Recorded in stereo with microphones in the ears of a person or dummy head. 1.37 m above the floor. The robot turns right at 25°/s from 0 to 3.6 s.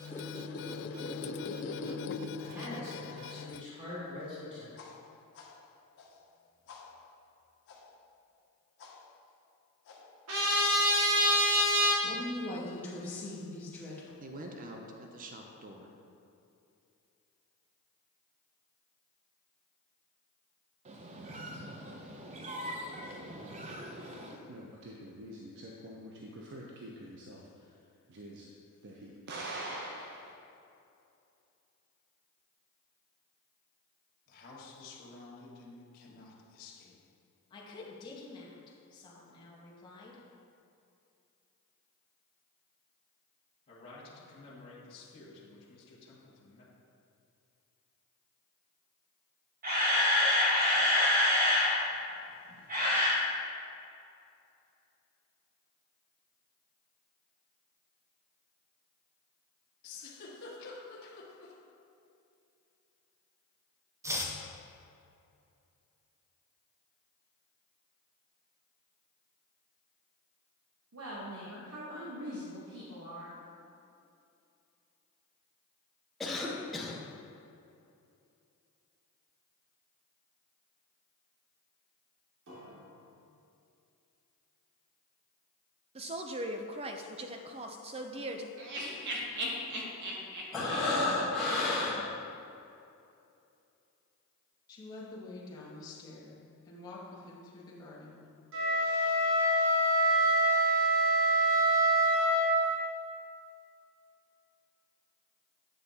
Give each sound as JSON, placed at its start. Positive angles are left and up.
{"t": 0.1, "sound": "a squeak", "azimuth_deg": 15, "distance_m": 0.8}
{"t": 2.4, "sound": "a man speaking", "azimuth_deg": -170, "distance_m": 2.5}
{"t": 4.8, "sound": "a whoosh", "side_deg": 65, "distance_m": 1.4}
{"t": 10.3, "sound": "a trumpet", "side_deg": -80, "distance_m": 1.9}
{"t": 12.0, "sound": "a woman speaking", "side_deg": 15, "distance_m": 2.0}
{"t": 14.2, "sound": "a man speaking", "side_deg": -40, "distance_m": 0.6}
{"t": 20.9, "sound": "a squeak", "side_deg": -30, "distance_m": 0.6}
{"t": 24.5, "sound": "a man speaking", "side_deg": -60, "distance_m": 0.7}
{"t": 29.3, "sound": "an explosion", "side_deg": -60, "distance_m": 0.7}
{"t": 34.3, "sound": "a man speaking", "side_deg": 55, "distance_m": 1.9}
{"t": 37.5, "sound": "a woman speaking", "side_deg": 30, "distance_m": 1.5}
{"t": 43.7, "sound": "a man speaking", "side_deg": 40, "distance_m": 2.0}
{"t": 49.6, "sound": "a camera shutter", "side_deg": -50, "distance_m": 1.5}
{"t": 59.8, "sound": "a giggle", "side_deg": 65, "distance_m": 1.6}
{"t": 64.0, "sound": "chopping", "side_deg": -10, "distance_m": 0.8}
{"t": 70.9, "sound": "a woman speaking", "side_deg": -75, "distance_m": 1.2}
{"t": 76.2, "sound": "a cough", "side_deg": 5, "distance_m": 1.1}
{"t": 82.5, "sound": "a piano", "side_deg": -70, "distance_m": 1.9}
{"t": 86.0, "sound": "a woman speaking", "side_deg": -25, "distance_m": 0.6}
{"t": 88.6, "sound": "laughter", "side_deg": -55, "distance_m": 1.5}
{"t": 90.5, "sound": "breathing", "side_deg": 0, "distance_m": 2.0}
{"t": 94.7, "sound": "a woman speaking", "side_deg": 30, "distance_m": 1.9}
{"t": 98.5, "sound": "a flute", "side_deg": -65, "distance_m": 1.6}